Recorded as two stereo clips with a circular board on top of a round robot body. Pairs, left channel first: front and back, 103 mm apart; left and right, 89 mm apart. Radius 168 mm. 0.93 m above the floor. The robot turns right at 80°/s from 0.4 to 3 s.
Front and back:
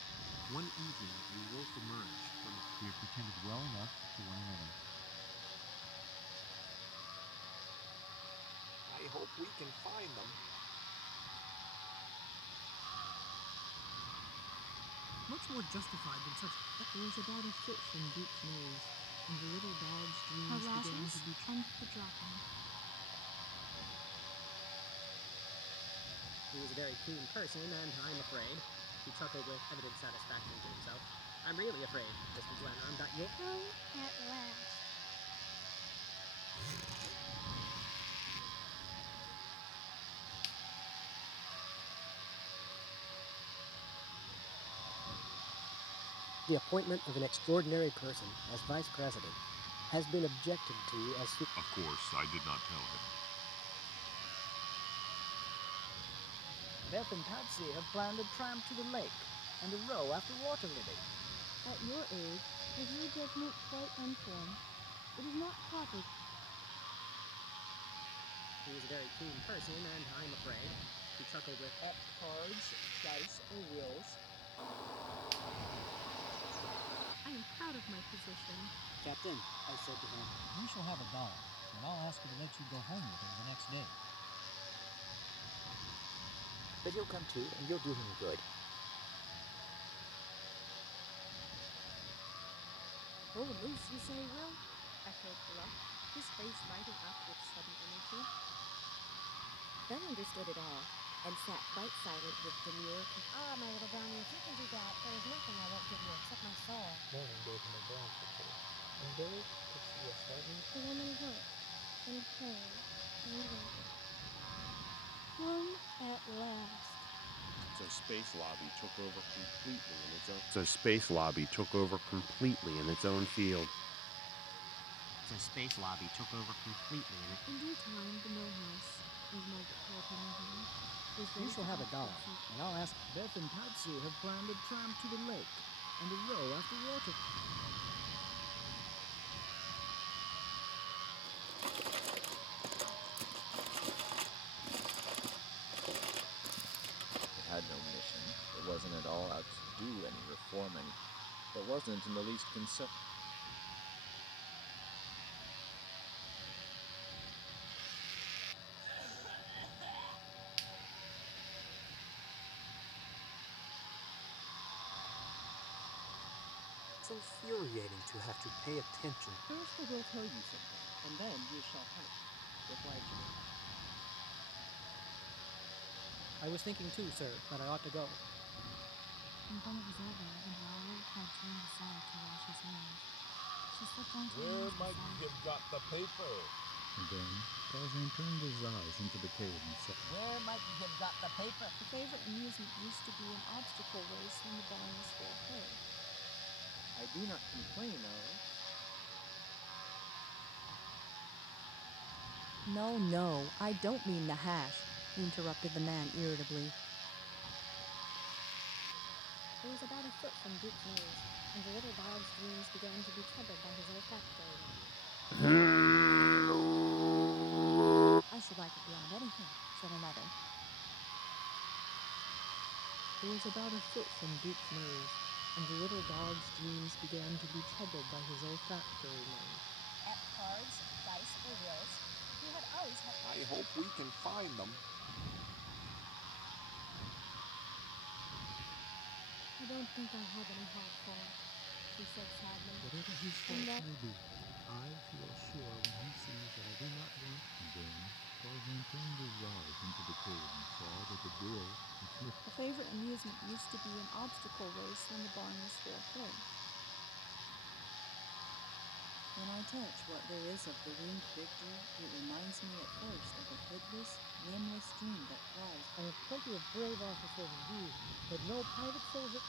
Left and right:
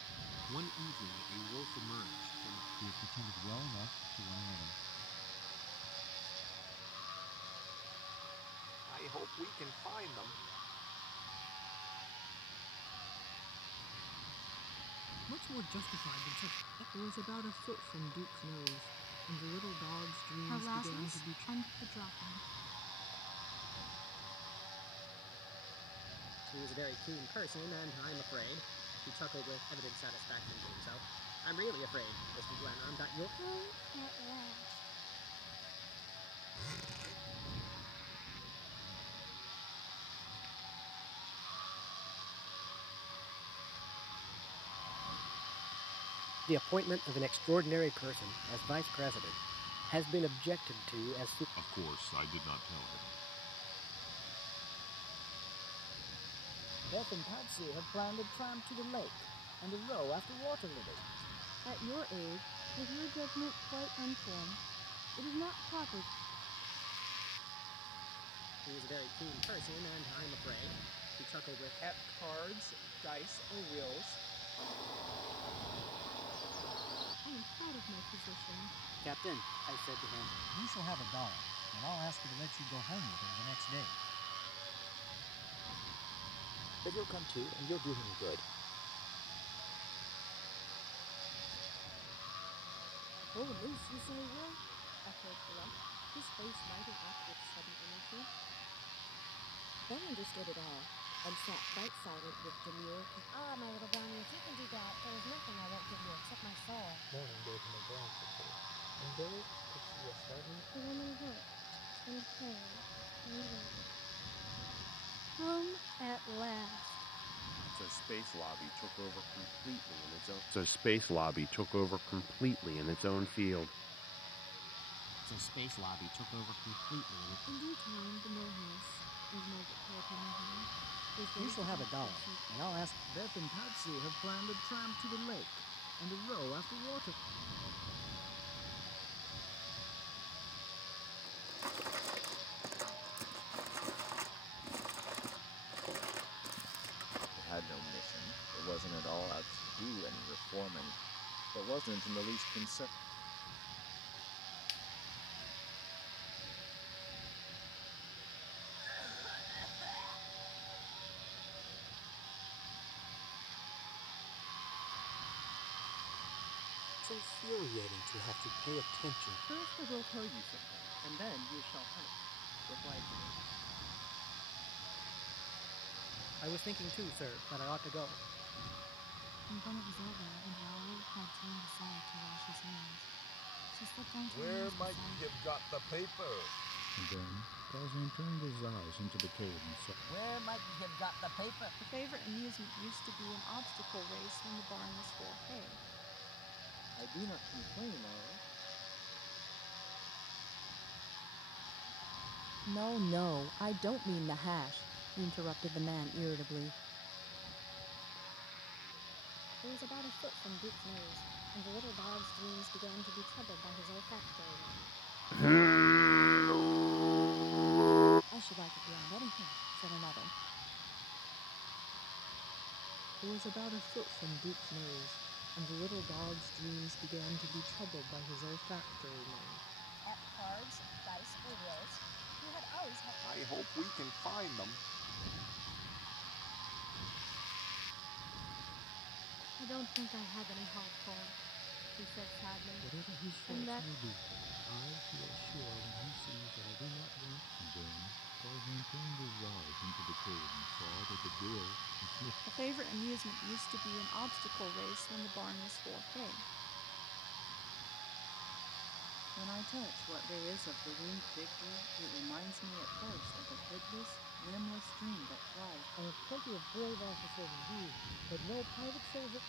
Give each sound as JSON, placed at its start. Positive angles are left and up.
{"t": 0.5, "sound": "a man speaking", "azimuth_deg": -70}
{"t": 2.8, "sound": "a man speaking", "azimuth_deg": 90}
{"t": 8.9, "sound": "a man speaking", "azimuth_deg": 175}
{"t": 15.3, "sound": "a man speaking", "azimuth_deg": 115}
{"t": 16.9, "sound": "a woman speaking", "azimuth_deg": 20}
{"t": 20.5, "sound": "a woman speaking", "azimuth_deg": 150}
{"t": 26.5, "sound": "a man speaking", "azimuth_deg": 50}
{"t": 33.4, "sound": "a woman speaking", "azimuth_deg": 95}
{"t": 36.5, "sound": "a zipper", "azimuth_deg": 175}
{"t": 46.5, "sound": "a man speaking", "azimuth_deg": -25}
{"t": 51.6, "sound": "a man speaking", "azimuth_deg": 85}
{"t": 56.9, "sound": "a man speaking", "azimuth_deg": 80}
{"t": 61.6, "sound": "a woman speaking", "azimuth_deg": -35}
{"t": 68.7, "sound": "a man speaking", "azimuth_deg": 50}
{"t": 71.8, "sound": "a woman speaking", "azimuth_deg": 25}
{"t": 74.6, "sound": "a bird", "azimuth_deg": 65}
{"t": 77.2, "sound": "a woman speaking", "azimuth_deg": 85}
{"t": 79.0, "sound": "a man speaking", "azimuth_deg": 15}
{"t": 80.5, "sound": "a man speaking", "azimuth_deg": 35}
{"t": 86.8, "sound": "a man speaking", "azimuth_deg": 125}
{"t": 93.2, "sound": "a woman speaking", "azimuth_deg": 65}
{"t": 99.9, "sound": "a woman speaking", "azimuth_deg": 110}
{"t": 103.3, "sound": "a woman speaking", "azimuth_deg": 55}
{"t": 107.1, "sound": "a man speaking", "azimuth_deg": 145}
{"t": 110.7, "sound": "a woman speaking", "azimuth_deg": 125}
{"t": 115.4, "sound": "a woman speaking", "azimuth_deg": -20}
{"t": 117.8, "sound": "a man speaking", "azimuth_deg": 155}
{"t": 120.5, "sound": "a man speaking", "azimuth_deg": 135}
{"t": 125.3, "sound": "a man speaking", "azimuth_deg": 100}
{"t": 127.5, "sound": "a woman speaking", "azimuth_deg": 65}
{"t": 131.4, "sound": "a man speaking", "azimuth_deg": -45}
{"t": 133.1, "sound": "a man speaking", "azimuth_deg": 145}
{"t": 141.2, "sound": "a drawer", "azimuth_deg": -150}
{"t": 147.4, "sound": "a man speaking", "azimuth_deg": 140}
{"t": 158.8, "sound": "a cough", "azimuth_deg": -155}
{"t": 167.0, "sound": "a man speaking", "azimuth_deg": 65}
{"t": 169.5, "sound": "a woman speaking", "azimuth_deg": -160}
{"t": 176.4, "sound": "a man speaking", "azimuth_deg": 155}
{"t": 179.5, "sound": "a woman speaking", "azimuth_deg": 45}
{"t": 184.3, "sound": "a man speaking", "azimuth_deg": 35}
{"t": 187.0, "sound": "a man speaking", "azimuth_deg": 60}
{"t": 190.0, "sound": "a man speaking", "azimuth_deg": 45}
{"t": 191.8, "sound": "a woman speaking", "azimuth_deg": 10}
{"t": 197.0, "sound": "a man speaking", "azimuth_deg": 75}
{"t": 202.7, "sound": "a woman speaking", "azimuth_deg": -120}
{"t": 209.6, "sound": "a woman speaking", "azimuth_deg": 45}
{"t": 215.3, "sound": "singing", "azimuth_deg": 45}
{"t": 218.3, "sound": "a woman speaking", "azimuth_deg": 65}
{"t": 223.2, "sound": "a woman speaking", "azimuth_deg": -135}
{"t": 230.1, "sound": "a woman speaking", "azimuth_deg": 140}
{"t": 233.2, "sound": "a man speaking", "azimuth_deg": 145}
{"t": 239.6, "sound": "a woman speaking", "azimuth_deg": 15}
{"t": 242.8, "sound": "a man speaking", "azimuth_deg": 60}
{"t": 247.6, "sound": "a man speaking", "azimuth_deg": 50}
{"t": 252.5, "sound": "a woman speaking", "azimuth_deg": 5}
{"t": 259.4, "sound": "a woman speaking", "azimuth_deg": -170}
{"t": 266.0, "sound": "a man speaking", "azimuth_deg": 105}